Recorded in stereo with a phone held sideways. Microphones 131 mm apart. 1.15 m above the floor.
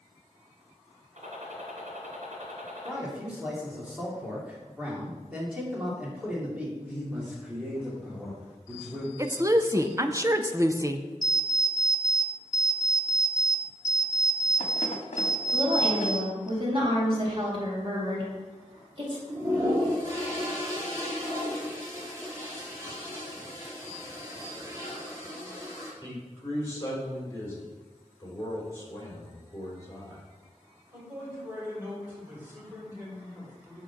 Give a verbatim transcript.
Fry a few slices of salt pork brown, then take them up and put in the beef. We must create a power which will... It's Lucy. I'm sure it's Lucy. The little Angela, within the arms that held her, murmured, "It's..." He grew suddenly dizzy. The world swam before his eye. I'm going to write a note to the superintendent of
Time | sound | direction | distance
1.2 | a gunshot | 70° right (ahead or behind) | 2.5 m
2.9 | a man speaking | 10° right (ahead or behind) | 2.5 m
6.8 | a man speaking | 5° right (ahead or behind) | 2 m
9.2 | a woman speaking | 25° right (ahead or behind) | 0.5 m
11.2 | an alarm clock | 70° left (ahead or behind) | 1.2 m
15.5 | a woman speaking | 40° right (ahead or behind) | 2.5 m
19.3 | a toilet flushing | 25° right (ahead or behind) | 3 m
26.0 | a man speaking | 25° left (ahead or behind) | 3 m
30.9 | a man speaking | 15° right (ahead or behind) | 4 m